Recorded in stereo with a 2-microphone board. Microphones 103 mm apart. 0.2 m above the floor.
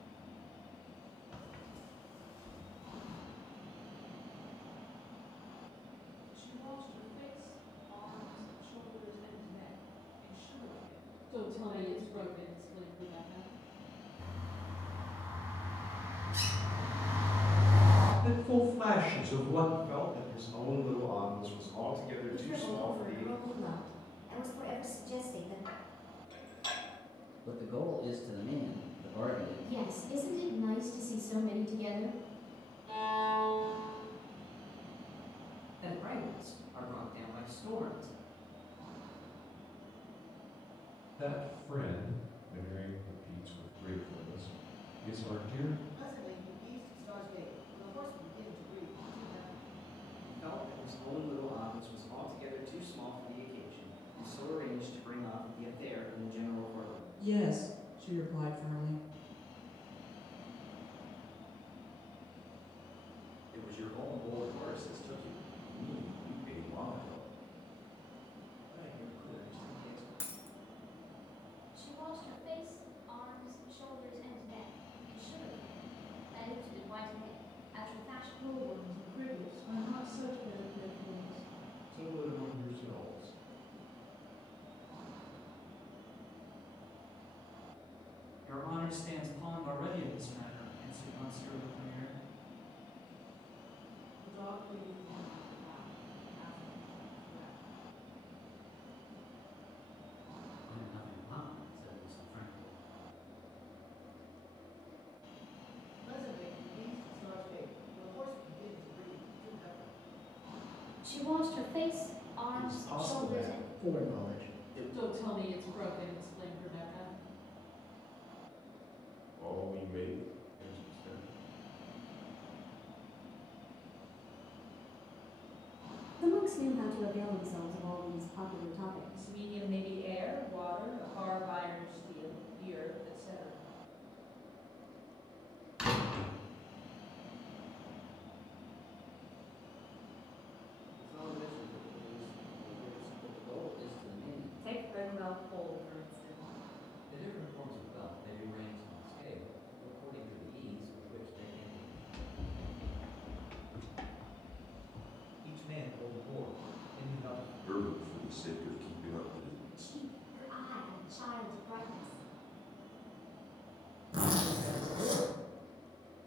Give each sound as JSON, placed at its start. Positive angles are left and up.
{"t": 1.3, "sound": "footsteps", "side_deg": -5, "distance_m": 1.6}
{"t": 6.3, "sound": "a woman speaking", "side_deg": 20, "distance_m": 1.6}
{"t": 11.3, "sound": "a woman speaking", "side_deg": -35, "distance_m": 1.3}
{"t": 14.2, "sound": "a bird", "side_deg": -25, "distance_m": 0.6}
{"t": 18.2, "sound": "a man speaking", "side_deg": -15, "distance_m": 1.9}
{"t": 19.7, "sound": "a man speaking", "side_deg": 10, "distance_m": 1.1}
{"t": 22.3, "sound": "a woman speaking", "side_deg": 25, "distance_m": 1.5}
{"t": 25.6, "sound": "dishes clattering", "side_deg": 50, "distance_m": 1.2}
{"t": 27.4, "sound": "a man speaking", "side_deg": 30, "distance_m": 1.4}
{"t": 29.6, "sound": "a woman speaking", "side_deg": -30, "distance_m": 1.6}
{"t": 32.9, "sound": "a violin", "side_deg": -55, "distance_m": 1.1}
{"t": 35.8, "sound": "a man speaking", "side_deg": -30, "distance_m": 1.3}
{"t": 41.2, "sound": "a man speaking", "side_deg": 20, "distance_m": 1.7}
{"t": 46.0, "sound": "a man speaking", "side_deg": -50, "distance_m": 1.4}
{"t": 50.3, "sound": "a man speaking", "side_deg": 20, "distance_m": 1.6}
{"t": 57.2, "sound": "a woman speaking", "side_deg": 35, "distance_m": 1.2}
{"t": 63.5, "sound": "a man speaking", "side_deg": 20, "distance_m": 1.9}
{"t": 68.7, "sound": "a man speaking", "side_deg": -45, "distance_m": 1.5}
{"t": 70.2, "sound": "a dropped coin", "side_deg": 25, "distance_m": 0.7}
{"t": 71.7, "sound": "a woman speaking", "side_deg": -10, "distance_m": 1.6}
{"t": 78.4, "sound": "a woman speaking", "side_deg": -40, "distance_m": 1.3}
{"t": 81.9, "sound": "a man speaking", "side_deg": -20, "distance_m": 1.2}
{"t": 88.4, "sound": "a man speaking", "side_deg": 10, "distance_m": 1.6}
{"t": 94.2, "sound": "a woman speaking", "side_deg": 15, "distance_m": 1.7}
{"t": 100.7, "sound": "a man speaking", "side_deg": 40, "distance_m": 1.2}
{"t": 106.0, "sound": "a man speaking", "side_deg": -10, "distance_m": 1.9}
{"t": 111.0, "sound": "a woman speaking", "side_deg": -20, "distance_m": 1.0}
{"t": 112.5, "sound": "a man speaking", "side_deg": -30, "distance_m": 1.5}
{"t": 114.9, "sound": "a woman speaking", "side_deg": 20, "distance_m": 1.5}
{"t": 119.4, "sound": "a man speaking", "side_deg": 0, "distance_m": 1.1}
{"t": 126.2, "sound": "a woman speaking", "side_deg": -25, "distance_m": 1.1}
{"t": 129.1, "sound": "a woman speaking", "side_deg": -5, "distance_m": 1.0}
{"t": 135.8, "sound": "a door slam", "side_deg": -10, "distance_m": 0.8}
{"t": 141.0, "sound": "a man speaking", "side_deg": 5, "distance_m": 1.6}
{"t": 143.2, "sound": "a man speaking", "side_deg": -20, "distance_m": 1.3}
{"t": 144.6, "sound": "a woman speaking", "side_deg": -15, "distance_m": 1.8}
{"t": 147.1, "sound": "a man speaking", "side_deg": -40, "distance_m": 1.9}
{"t": 151.9, "sound": "running footsteps", "side_deg": -10, "distance_m": 1.5}
{"t": 155.4, "sound": "a man speaking", "side_deg": -45, "distance_m": 1.9}
{"t": 157.7, "sound": "a man speaking", "side_deg": 5, "distance_m": 1.0}
{"t": 159.6, "sound": "a woman speaking", "side_deg": -40, "distance_m": 1.4}
{"t": 164.1, "sound": "a zipper", "side_deg": -60, "distance_m": 0.7}